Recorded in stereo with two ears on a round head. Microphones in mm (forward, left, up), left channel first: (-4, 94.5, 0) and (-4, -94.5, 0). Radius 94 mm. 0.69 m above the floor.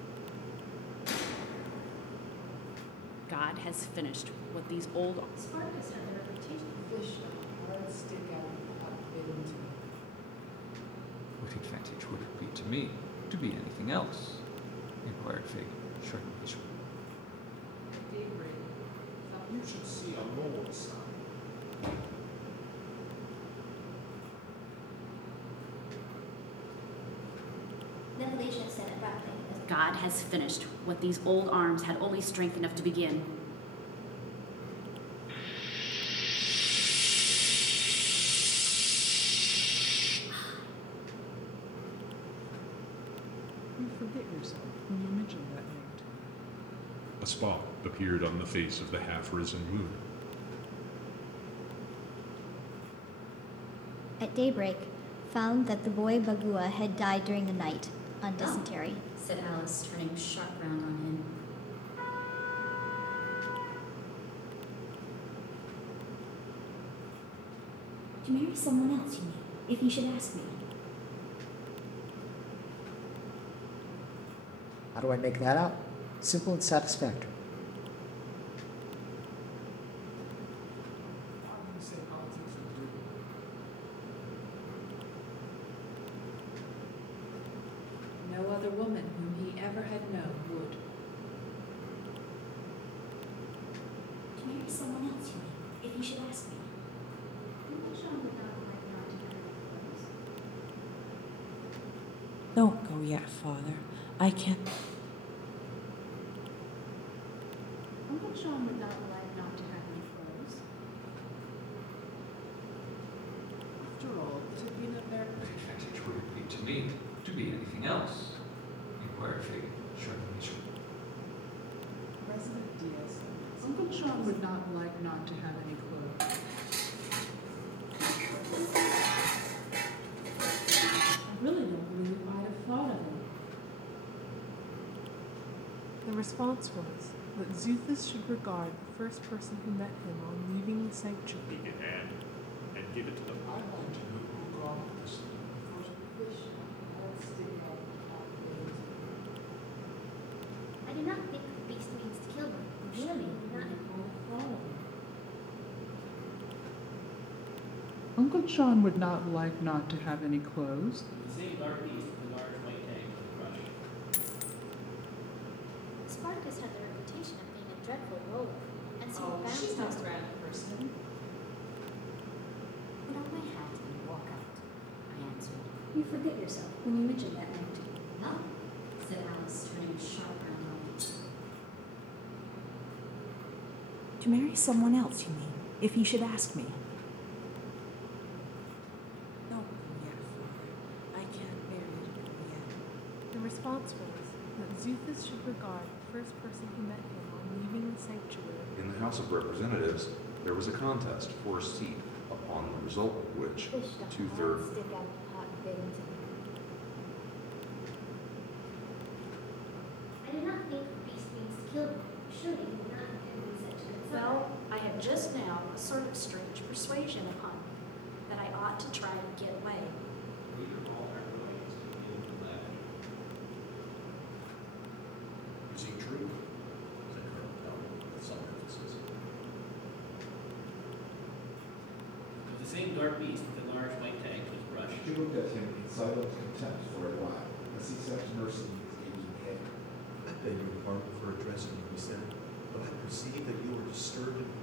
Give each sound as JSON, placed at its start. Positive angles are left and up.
{"t": 1.1, "sound": "a gunshot", "side_deg": 50, "distance_m": 0.8}
{"t": 3.3, "sound": "a woman speaking", "side_deg": 35, "distance_m": 0.5}
{"t": 5.3, "sound": "a woman speaking", "side_deg": -80, "distance_m": 6.0}
{"t": 6.7, "sound": "a woman speaking", "side_deg": 40, "distance_m": 3.5}
{"t": 11.4, "sound": "a man speaking", "side_deg": 20, "distance_m": 0.6}
{"t": 17.9, "sound": "a woman speaking", "side_deg": -60, "distance_m": 5.0}
{"t": 19.5, "sound": "a man speaking", "side_deg": -40, "distance_m": 2.5}
{"t": 21.8, "sound": "a thud", "side_deg": -30, "distance_m": 7.0}
{"t": 28.2, "sound": "a woman speaking", "side_deg": 35, "distance_m": 2.5}
{"t": 29.7, "sound": "a woman speaking", "side_deg": -60, "distance_m": 1.2}
{"t": 35.3, "sound": "frying", "side_deg": 0, "distance_m": 1.5}
{"t": 40.3, "sound": "whispering", "side_deg": -10, "distance_m": 8.0}
{"t": 43.8, "sound": "a woman speaking", "side_deg": -5, "distance_m": 0.6}
{"t": 47.2, "sound": "a man speaking", "side_deg": -45, "distance_m": 0.6}
{"t": 54.2, "sound": "a woman speaking", "side_deg": 0, "distance_m": 0.7}
{"t": 58.3, "sound": "a woman speaking", "side_deg": 45, "distance_m": 3.0}
{"t": 62.0, "sound": "a trumpet", "side_deg": -45, "distance_m": 5.0}
{"t": 68.2, "sound": "a woman speaking", "side_deg": -35, "distance_m": 1.0}
{"t": 75.0, "sound": "a man speaking", "side_deg": 15, "distance_m": 0.6}
{"t": 81.4, "sound": "a man speaking", "side_deg": -70, "distance_m": 3.5}
{"t": 88.2, "sound": "a woman speaking", "side_deg": 40, "distance_m": 1.2}
{"t": 94.4, "sound": "a woman speaking", "side_deg": 0, "distance_m": 6.5}
{"t": 97.7, "sound": "a woman speaking", "side_deg": -45, "distance_m": 7.5}
{"t": 102.6, "sound": "a woman speaking", "side_deg": 25, "distance_m": 0.5}
{"t": 104.7, "sound": "a snare drum", "side_deg": -25, "distance_m": 2.5}
{"t": 108.1, "sound": "a woman speaking", "side_deg": -60, "distance_m": 3.5}
{"t": 113.8, "sound": "a woman speaking", "side_deg": 55, "distance_m": 1.2}
{"t": 115.3, "sound": "a man speaking", "side_deg": -25, "distance_m": 6.0}
{"t": 122.3, "sound": "a woman speaking", "side_deg": -55, "distance_m": 1.0}
{"t": 123.6, "sound": "a woman speaking", "side_deg": -60, "distance_m": 2.5}
{"t": 126.2, "sound": "dishes clattering", "side_deg": -45, "distance_m": 0.5}
{"t": 131.3, "sound": "a woman speaking", "side_deg": -55, "distance_m": 1.4}
{"t": 136.1, "sound": "a woman speaking", "side_deg": -15, "distance_m": 0.6}
{"t": 141.5, "sound": "a man speaking", "side_deg": 45, "distance_m": 1.7}
{"t": 143.4, "sound": "a woman speaking", "side_deg": 25, "distance_m": 6.0}
{"t": 146.0, "sound": "a woman speaking", "side_deg": -85, "distance_m": 8.0}
{"t": 150.9, "sound": "a woman speaking", "side_deg": 10, "distance_m": 2.0}
{"t": 152.8, "sound": "a woman speaking", "side_deg": -30, "distance_m": 2.5}
{"t": 158.2, "sound": "a woman speaking", "side_deg": 5, "distance_m": 0.6}
{"t": 161.1, "sound": "a man speaking", "side_deg": 25, "distance_m": 4.0}
{"t": 164.1, "sound": "a dropped coin", "side_deg": 50, "distance_m": 0.8}
{"t": 166.1, "sound": "a woman speaking", "side_deg": 20, "distance_m": 2.0}
{"t": 169.2, "sound": "a woman speaking", "side_deg": -20, "distance_m": 3.0}
{"t": 173.1, "sound": "a woman speaking", "side_deg": 10, "distance_m": 2.5}
{"t": 175.9, "sound": "a woman speaking", "side_deg": -20, "distance_m": 1.9}
{"t": 178.1, "sound": "a woman speaking", "side_deg": -80, "distance_m": 7.0}
{"t": 181.0, "sound": "cutlery clinking", "side_deg": 15, "distance_m": 4.0}
{"t": 184.2, "sound": "a woman speaking", "side_deg": -10, "distance_m": 0.5}
{"t": 189.5, "sound": "a woman speaking", "side_deg": 50, "distance_m": 1.0}
{"t": 193.3, "sound": "a woman speaking", "side_deg": 10, "distance_m": 0.7}
{"t": 198.8, "sound": "a man speaking", "side_deg": -40, "distance_m": 1.7}
{"t": 203.6, "sound": "a woman speaking", "side_deg": 5, "distance_m": 3.0}
{"t": 210.2, "sound": "a woman speaking", "side_deg": 0, "distance_m": 7.0}
{"t": 214.1, "sound": "a woman speaking", "side_deg": -70, "distance_m": 2.0}
{"t": 220.5, "sound": "a man speaking", "side_deg": -80, "distance_m": 6.5}
{"t": 225.7, "sound": "a man speaking", "side_deg": 40, "distance_m": 4.0}
{"t": 232.5, "sound": "a man speaking", "side_deg": -55, "distance_m": 6.0}
{"t": 235.0, "sound": "a man speaking", "side_deg": -10, "distance_m": 5.0}
{"t": 240.3, "sound": "a man speaking", "side_deg": -50, "distance_m": 2.5}